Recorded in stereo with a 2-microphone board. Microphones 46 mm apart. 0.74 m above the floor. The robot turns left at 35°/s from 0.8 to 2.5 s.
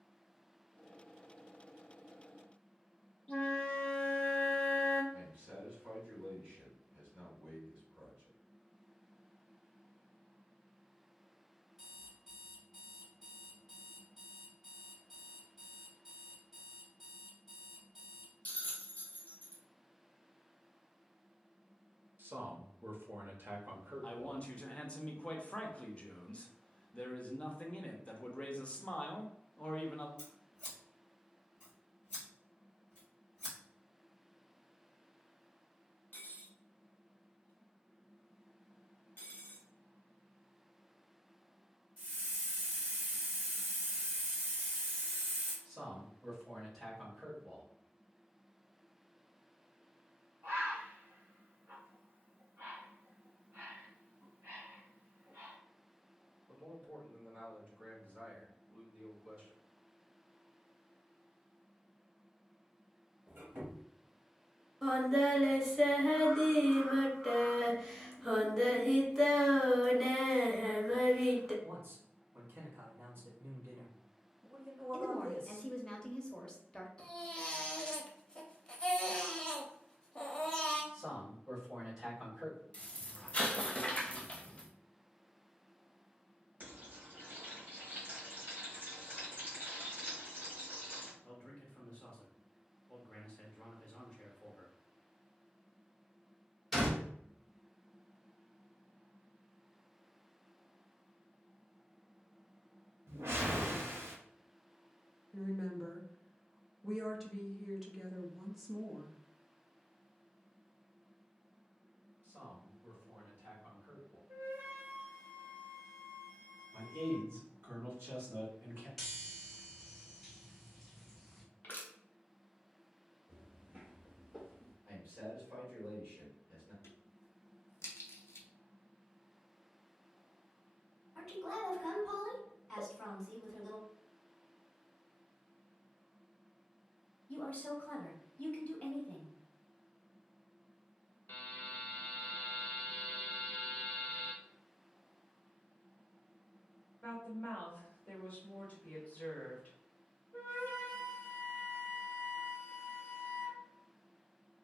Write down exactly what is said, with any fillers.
I am satisfied your ladyship has not waived this project. Some were for an attack on Kirkwall. I want you to answer me quite frankly, Jones. There is nothing in it that would raise a smile, or even a... Some were for an attack on Kirkwall. But more important than the knowledge Graham desired, Luke the old question. Honda lesa hadimata, Honda hitona hamavita. Once, when Kennicott announced at noon dinner, what do you know about this? As he was mounting his horse, Dark. Some were for an attack on Kirk. I'll drink it from the saucer. Old Grannis had drawn up his armchair for her. Remember, we are to be here together once more. Some were for an attack on Kirkwall. My aides, Colonel Chestnut and Captain. I am satisfied your ladyship has not. Aren't you glad I've come, Polly? Asked Phronsie with her little... You are so clever. You can do anything. About the mouth, there was more to be observed.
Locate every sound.
3.3 s a flute: 20° left (ahead or behind), 0.5 m
5.1 s a man speaking: 30° right (ahead or behind), 1.9 m
11.8 s an alarm clock: 10° right (ahead or behind), 1.7 m
18.4 s a bell: 40° left (ahead or behind), 0.7 m
22.2 s a man speaking: 50° right (ahead or behind), 0.7 m
24.0 s a man speaking: 30° left (ahead or behind), 0.5 m
30.2 s scissors: 20° right (ahead or behind), 2.0 m
36.1 s cutlery clinking: 50° left (ahead or behind), 0.5 m
42.0 s a hiss: 35° right (ahead or behind), 1.5 m
45.6 s a man speaking: centre (ahead or behind), 1.4 m
50.4 s a bird: 55° right (ahead or behind), 1.2 m
56.5 s a man speaking: 45° right (ahead or behind), 1.8 m
63.3 s a squeak: 60° right (ahead or behind), 1.4 m
64.8 s singing: centre (ahead or behind), 0.8 m
71.6 s a man speaking: 55° right (ahead or behind), 1.1 m
74.9 s a woman speaking: 20° left (ahead or behind), 0.6 m
77.0 s a baby crying: 20° left (ahead or behind), 0.5 m
80.9 s a man speaking: 5° right (ahead or behind), 1.5 m
82.7 s an explosion: 30° left (ahead or behind), 0.6 m
86.6 s frying: 45° right (ahead or behind), 1.3 m
91.2 s a man speaking: 25° left (ahead or behind), 0.6 m
96.7 s a door slam: centre (ahead or behind), 1.1 m
103.1 s a whoosh: 70° right (ahead or behind), 0.7 m
105.3 s a woman speaking: centre (ahead or behind), 0.6 m
112.2 s a man speaking: 40° right (ahead or behind), 1.7 m
114.3 s a flute: 70° right (ahead or behind), 0.7 m
116.7 s a man speaking: 55° right (ahead or behind), 1.5 m
119.0 s a chime: 5° left (ahead or behind), 0.6 m
121.6 s crushing: 50° left (ahead or behind), 0.7 m
123.3 s footsteps: 30° right (ahead or behind), 1.6 m; by 124.8 s 10° left (ahead or behind), 0.8 m
124.8 s a man speaking: 35° right (ahead or behind), 1.6 m
126.8 s a crack: 85° left, 0.5 m
131.2 s a woman speaking: 5° right (ahead or behind), 1.9 m
132.8 s a pop: 15° right (ahead or behind), 1.8 m
137.3 s a woman speaking: 35° left (ahead or behind), 0.8 m
141.3 s a buzzer: 50° left (ahead or behind), 0.7 m
147.0 s a woman speaking: 35° left (ahead or behind), 1.2 m
150.3 s a flute: 50° left (ahead or behind), 1.0 m